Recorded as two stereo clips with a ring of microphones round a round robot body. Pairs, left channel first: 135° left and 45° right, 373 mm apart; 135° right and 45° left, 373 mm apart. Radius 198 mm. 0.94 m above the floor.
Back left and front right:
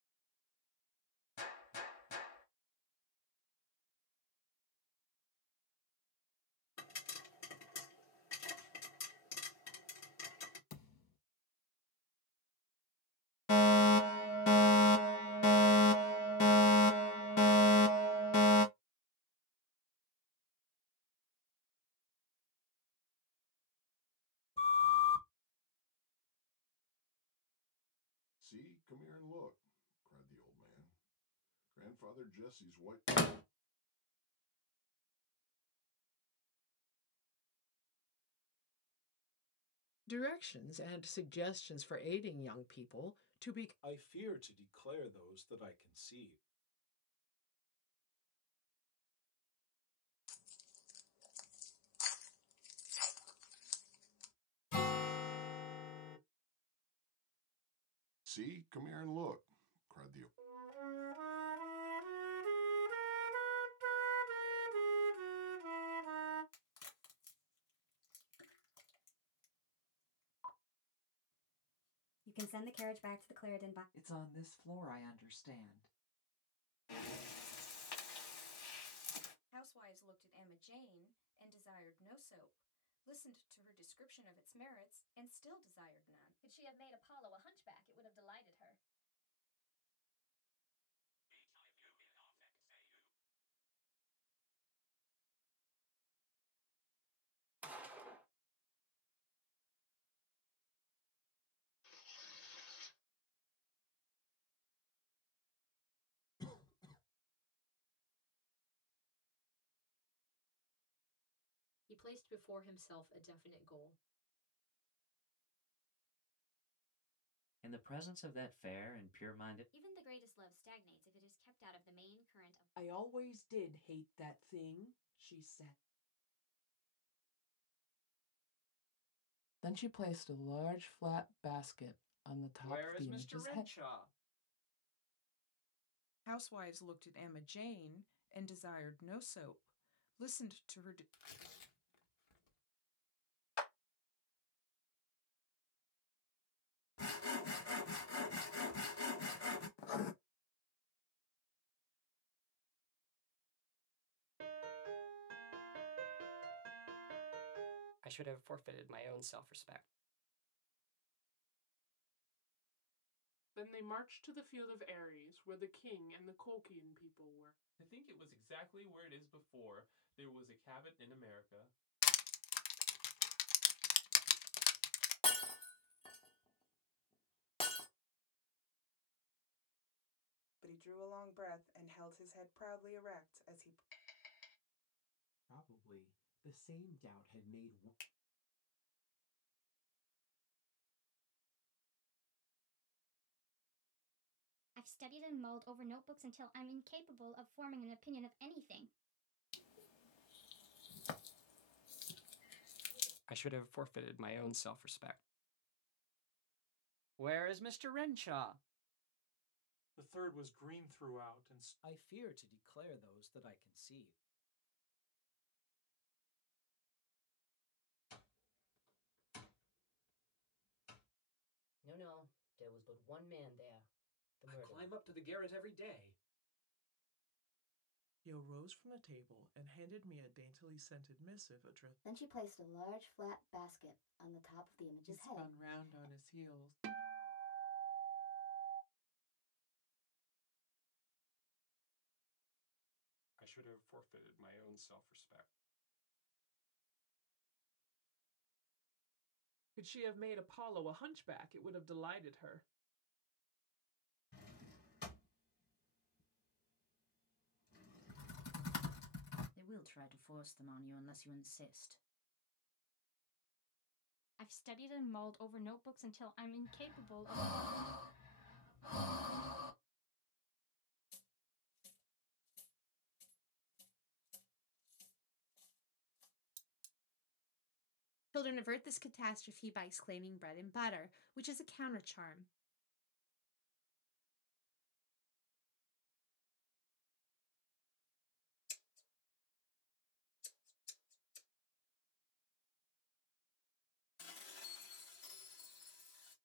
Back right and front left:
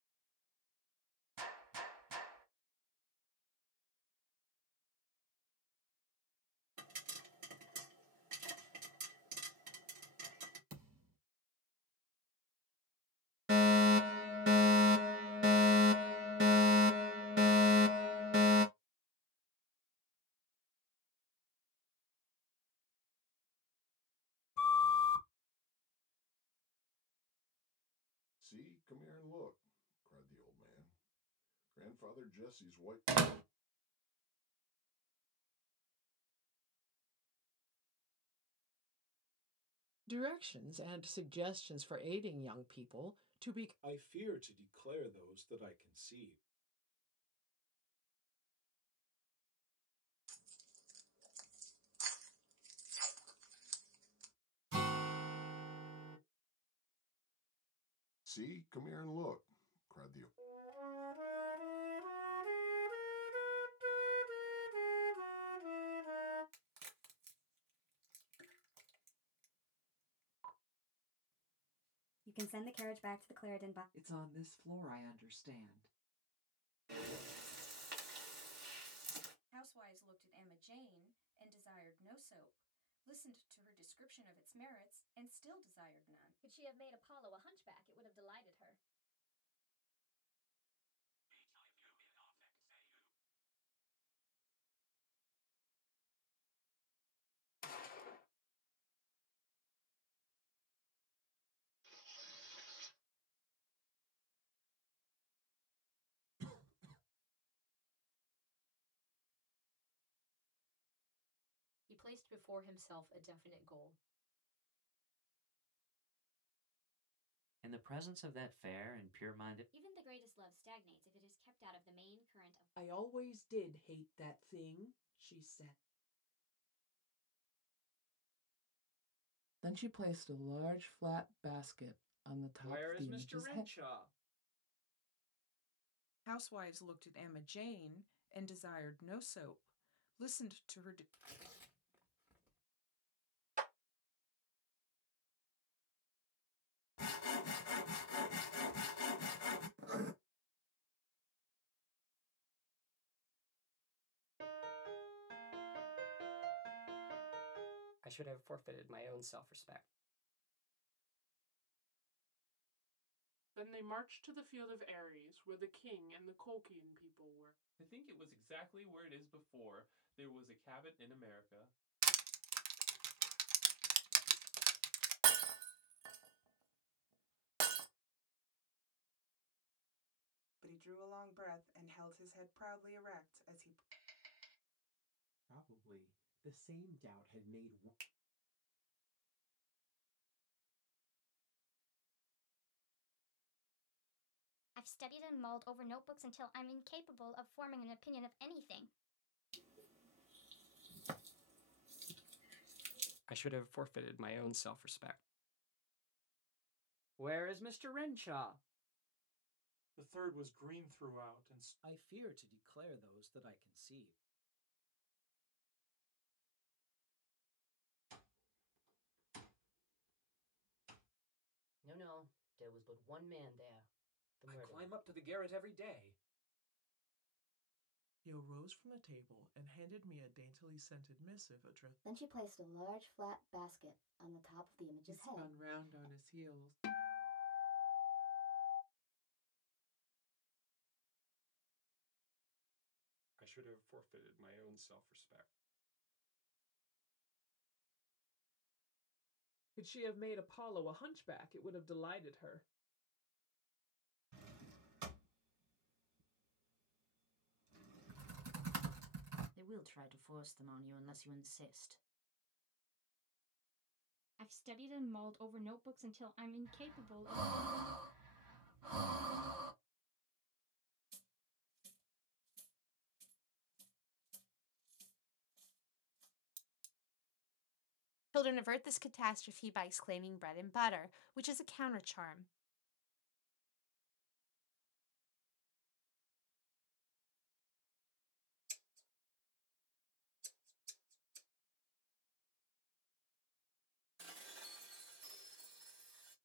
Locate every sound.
1.4 s a gunshot: 85° left, 2.5 m
6.8 s a pop: 85° left, 3.5 m
10.7 s a thud: 100° left, 3 m
13.5 s a fire alarm: 100° left, 3.5 m
24.6 s a flute: 155° right, 1.2 m
28.4 s a man speaking: 150° left, 1.1 m
33.1 s a door slam: 75° left, 1.1 m
40.1 s a woman speaking: 110° left, 0.6 m
43.8 s a man speaking: 115° left, 1.8 m
50.3 s tearing paper: 105° left, 0.6 m
54.7 s a guitar: 100° left, 3.5 m
58.3 s a man speaking: 55° right, 0.9 m
60.4 s a flute: 25° right, 0.9 m
66.5 s a crack: 85° left, 1.8 m
72.3 s a woman speaking: 140° left, 1.0 m
73.9 s a woman speaking: 105° left, 1.1 m
76.9 s breathing: 110° left, 1.9 m
79.5 s a woman speaking: 90° left, 2 m
86.4 s a woman speaking: 120° left, 1.9 m
91.3 s whispering: 95° left, 1.9 m
97.6 s a gunshot: 125° right, 0.8 m
101.8 s tearing paper: 105° left, 2 m
106.4 s a cough: 60° left, 0.9 m
111.9 s a woman speaking: 85° left, 3.5 m
117.6 s a man speaking: 65° left, 1.3 m
119.7 s a woman speaking: 120° left, 1.7 m
122.8 s a woman speaking: 150° left, 1.0 m
129.6 s a woman speaking: 105° left, 0.9 m
132.6 s a man speaking: 105° left, 1.9 m
136.3 s a woman speaking: 175° left, 0.7 m
141.1 s tearing paper: 130° left, 1.1 m
143.6 s a clap: 115° left, 1.3 m
147.0 s sawing: straight behind, 1.1 m
149.8 s writing: 110° left, 0.7 m
154.4 s a piano: 5° right, 0.8 m
158.0 s a man speaking: 35° right, 0.8 m
163.6 s a woman speaking: 85° left, 2.5 m
167.8 s a man speaking: 130° left, 1.6 m
172.0 s crushing: 95° left, 0.5 m
175.2 s breaking glass: 60° left, 0.7 m
180.6 s a woman speaking: 100° left, 2.0 m
183.9 s tapping: 100° left, 2.0 m
185.5 s a woman speaking: 95° left, 0.8 m
188.0 s a finger snap: 90° left, 0.9 m
194.8 s a woman speaking: 115° right, 0.7 m
199.5 s crushing: 120° left, 0.8 m
203.3 s a man speaking: 175° left, 0.5 m
207.2 s a man speaking: 40° right, 0.6 m
210.0 s a man speaking: 110° left, 1.9 m
211.8 s a man speaking: 100° left, 0.7 m
218.1 s an alarm clock: 80° left, 2.5 m
221.8 s a woman speaking: 100° left, 3.5 m
224.5 s a man speaking: 90° left, 3.5 m
228.2 s a woman speaking: 5° left, 0.8 m
232.1 s a woman speaking: 100° left, 2 m
235.1 s a woman speaking: 105° left, 1.4 m
236.8 s a guitar: 90° right, 0.6 m
243.4 s a man speaking: 105° left, 2.5 m
249.8 s a woman speaking: 55° right, 0.7 m
254.3 s a drawer: 70° left, 1.6 m
258.1 s typing on a keyboard: 90° left, 3 m
259.6 s a woman speaking: 70° left, 1.6 m
264.4 s a woman speaking: 120° left, 0.9 m
266.6 s breathing: 85° left, 2.5 m
271.1 s a dropped coin: 110° left, 3.5 m
276.6 s cutlery clinking: 10° left, 0.6 m
278.3 s a woman speaking: 160° right, 0.6 m
288.7 s scissors: 90° left, 3.5 m
294.2 s dishes clattering: 105° left, 3 m